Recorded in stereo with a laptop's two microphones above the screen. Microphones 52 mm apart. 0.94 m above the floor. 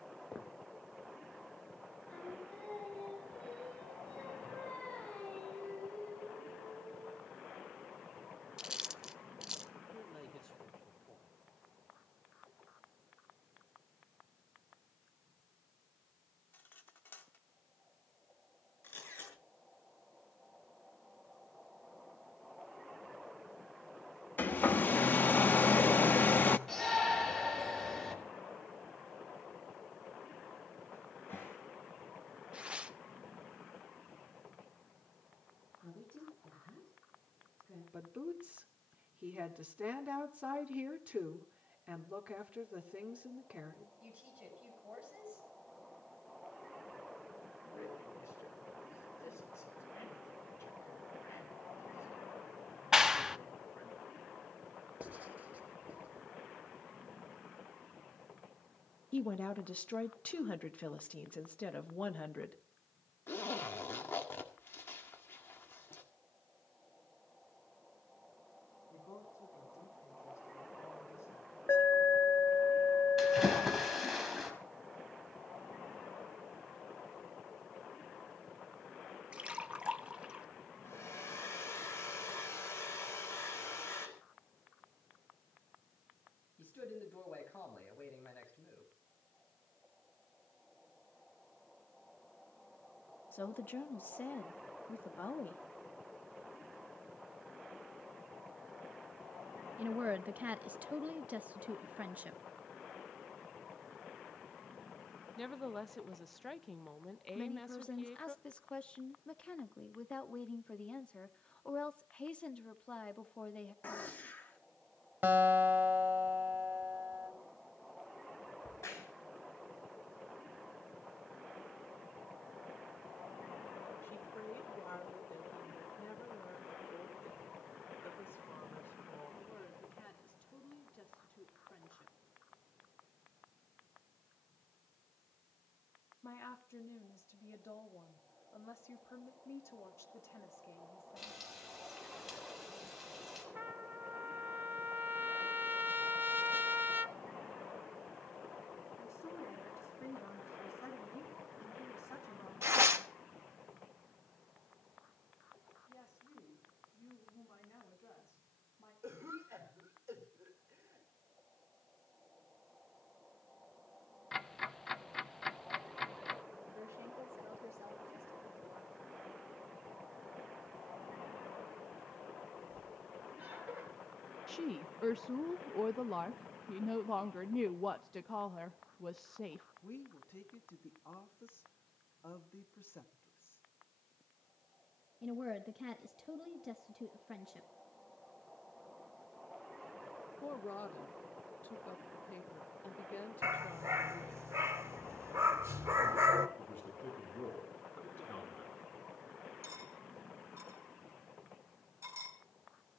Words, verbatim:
But Boots, he had to stand outside here too and look after the things in the carriage. You teach a few courses? Really, mister, this is a tiny He went out and destroyed two hundred Philistines instead of one hundred. He stood in the doorway calmly, awaiting my next move. So the journal said, with a Bowie. In a word, the cat is totally destitute of friendship. Nevertheless, it was a striking moment. A Many persons ask this question mechanically, without waiting for the answer, or else hasten to reply before they have... She prayed wildly that he would never learn the full depth of his father's fall. In a word, the cat is totally destitute of friendship. My afternoon is to be a dull one, unless you permit me to watch the tennis game, he said. I'm sorry I had to spring it on you so suddenly. It came as such a wrong time. Yes, you. You whom I now address. My... Grushenka settled herself just at the door. She, Ursule, or the lark, he no longer knew what to call her, was safe. We will take you to the office of the preceptress. In a word, the cat is totally destitute of friendship. Poor Rawdon took up the paper and began to try to read. It was the thick of war, but it did not matter.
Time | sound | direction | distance
0.3 | footsteps | 15° left (ahead or behind) | 2.0 m
2.1 | singing | 25° left (ahead or behind) | 3.5 m
8.6 | chewing | 15° right (ahead or behind) | 0.9 m
9.9 | a man speaking | 15° left (ahead or behind) | 2 m
16.5 | cutlery clinking | 45° left (ahead or behind) | 1.5 m
18.8 | a camera shutter | 50° left (ahead or behind) | 8 m
24.4 | a hair dryer | 40° left (ahead or behind) | 0.5 m
26.7 | a shout | 10° left (ahead or behind) | 3 m
30.9 | a cupboard door | 45° left (ahead or behind) | 6.5 m
32.5 | tearing paper | 25° right (ahead or behind) | 0.5 m
35.8 | a woman speaking | 30° left (ahead or behind) | 9 m
37.9 | a woman speaking | 25° right (ahead or behind) | 2 m
44.0 | a woman speaking | 25° right (ahead or behind) | 6 m
47.6 | a man speaking | 65° left (ahead or behind) | 9 m
52.9 | a clap | 10° right (ahead or behind) | 0.8 m
55.0 | writing | 30° right (ahead or behind) | 3 m
59.1 | a woman speaking | 30° left (ahead or behind) | 1.1 m
63.3 | a zipper | 50° left (ahead or behind) | 1.8 m
68.9 | a woman speaking | 75° left (ahead or behind) | 7 m
71.7 | an alarm | 60° left (ahead or behind) | 3 m
73.2 | a splash | 5° right (ahead or behind) | 3.5 m
79.3 | a splash | 25° right (ahead or behind) | 0.8 m
80.8 | a hair dryer | 70° left (ahead or behind) | 5 m
86.6 | a man speaking | 40° left (ahead or behind) | 5 m
93.3 | a woman speaking | 40° left (ahead or behind) | 1.3 m
99.8 | a woman speaking | 30° right (ahead or behind) | 0.6 m
105.4 | a woman speaking | centre (ahead or behind) | 0.7 m
107.3 | a woman speaking | 20° left (ahead or behind) | 1.7 m
113.8 | a gunshot | 40° left (ahead or behind) | 1.8 m
115.2 | a guitar | 40° right (ahead or behind) | 2 m
118.6 | a crack | 75° left (ahead or behind) | 7 m
124.0 | a woman speaking | 50° left (ahead or behind) | 3.5 m
129.3 | a woman speaking | 30° left (ahead or behind) | 2.5 m
136.2 | a woman speaking | 70° left (ahead or behind) | 2 m
141.2 | frying | 5° right (ahead or behind) | 5 m
143.6 | a trumpet | 45° right (ahead or behind) | 0.6 m
149.0 | a woman speaking | 75° left (ahead or behind) | 7 m
152.6 | tearing paper | 60° right (ahead or behind) | 0.9 m
155.9 | a woman speaking | 85° left | 8.5 m
159.0 | a cough | 70° right (ahead or behind) | 4 m
164.3 | ticking | 5° left (ahead or behind) | 0.7 m
166.8 | a woman speaking | 60° right (ahead or behind) | 3 m
172.7 | a squeak | 30° right (ahead or behind) | 10 m
174.5 | a woman speaking | centre (ahead or behind) | 0.5 m
179.8 | a woman speaking | 50° left (ahead or behind) | 1.8 m
185.2 | a woman speaking | 10° right (ahead or behind) | 1.1 m
190.4 | a woman speaking | 35° left (ahead or behind) | 1.0 m
193.4 | a dog barking | 65° right (ahead or behind) | 0.9 m
196.6 | a man speaking | 45° left (ahead or behind) | 9.5 m
199.6 | cutlery clinking | 65° right (ahead or behind) | 3.5 m